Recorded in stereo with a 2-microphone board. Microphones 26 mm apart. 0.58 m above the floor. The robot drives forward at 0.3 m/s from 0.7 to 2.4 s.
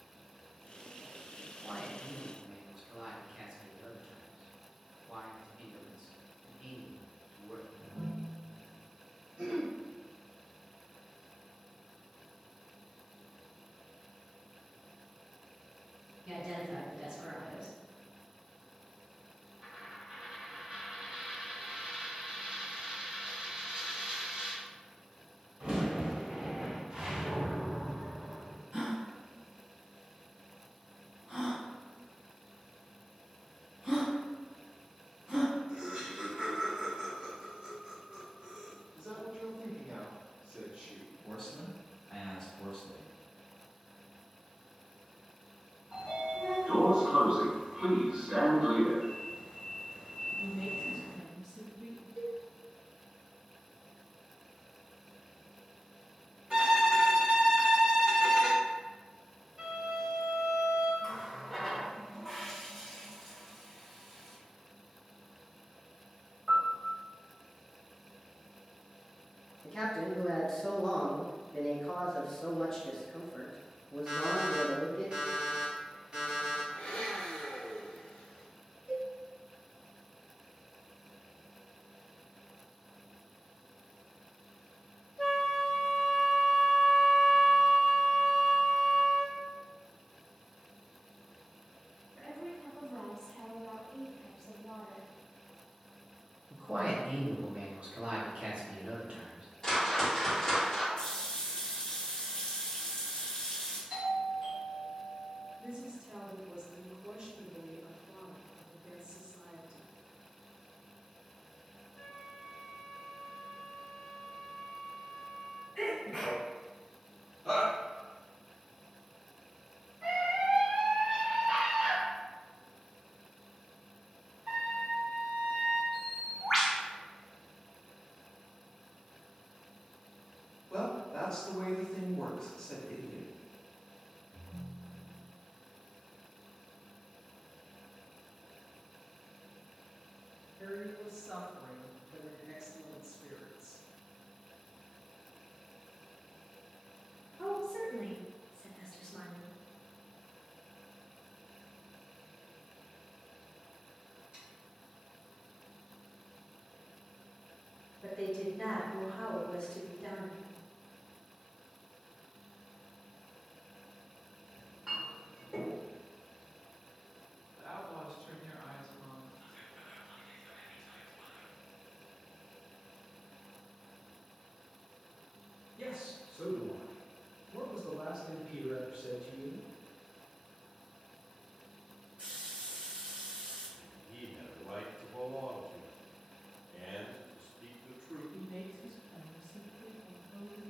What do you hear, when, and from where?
1.4 s a man speaking: 20° right (ahead or behind), 1.1 m; by 7.7 s 25° right (ahead or behind), 0.9 m
7.8 s a ringtone: 55° right (ahead or behind), 1.3 m
9.4 s throat clearing: 40° right (ahead or behind), 1.8 m
16.2 s a woman speaking: 30° right (ahead or behind), 2.0 m
19.6 s a dropped coin: 30° right (ahead or behind), 1.5 m
25.6 s a crack: 45° right (ahead or behind), 1.5 m
26.9 s a whoosh: 35° right (ahead or behind), 0.7 m
28.7 s a gasp: 30° right (ahead or behind), 1.8 m
35.7 s laughter: 50° right (ahead or behind), 1.3 m
39.0 s a man speaking: 30° right (ahead or behind), 1.4 m
41.2 s a man speaking: 20° left (ahead or behind), 1.5 m
45.9 s a sliding door: 30° right (ahead or behind), 0.9 m
50.4 s a woman speaking: 10° right (ahead or behind), 1.1 m
52.1 s a cowbell: 25° right (ahead or behind), 1.5 m
56.5 s a violin: 40° right (ahead or behind), 1.3 m
59.6 s a violin: 35° right (ahead or behind), 1.3 m
61.0 s a running tap: 5° left (ahead or behind), 0.6 m
66.5 s a piano: 55° right (ahead or behind), 0.7 m
69.6 s a man speaking: 20° left (ahead or behind), 0.6 m
74.1 s an alarm clock: 45° right (ahead or behind), 1.6 m
76.7 s a blender: 85° left, 0.6 m
78.9 s a cowbell: 55° right (ahead or behind), 0.7 m
85.2 s a flute: 20° left (ahead or behind), 0.6 m
92.2 s a woman speaking: 10° left (ahead or behind), 1.2 m
96.5 s a man speaking: 55° right (ahead or behind), 1.0 m
99.6 s a whoosh: 20° left (ahead or behind), 1.0 m
101.0 s a running tap: 40° left (ahead or behind), 0.6 m
103.9 s a doorbell: 10° right (ahead or behind), 1.1 m
105.6 s a woman speaking: 40° right (ahead or behind), 0.7 m
112.0 s a flute: 55° left (ahead or behind), 0.6 m
115.8 s a sneeze: 30° left (ahead or behind), 1.3 m
117.5 s a shout: centre (ahead or behind), 1.3 m
120.0 s a scream: 20° right (ahead or behind), 0.7 m
124.5 s a trumpet: 55° right (ahead or behind), 1.0 m
125.9 s a bird: centre (ahead or behind), 0.6 m
130.7 s a woman speaking: 30° left (ahead or behind), 1.0 m
134.3 s a ringtone: 35° left (ahead or behind), 1.2 m
140.6 s a woman speaking: 20° right (ahead or behind), 1.3 m
147.4 s a woman speaking: 25° left (ahead or behind), 1.0 m
154.3 s sawing: 45° right (ahead or behind), 1.7 m
158.0 s a woman speaking: 45° left (ahead or behind), 1.4 m
164.6 s a clink: 5° right (ahead or behind), 1.0 m
167.6 s a woman speaking: centre (ahead or behind), 1.3 m
169.4 s whispering: 10° left (ahead or behind), 0.7 m
175.8 s a man speaking: 5° right (ahead or behind), 1.5 m
182.2 s a running tap: 55° right (ahead or behind), 1.4 m
183.8 s a man speaking: 50° right (ahead or behind), 1.9 m
188.3 s a woman speaking: 10° left (ahead or behind), 1.2 m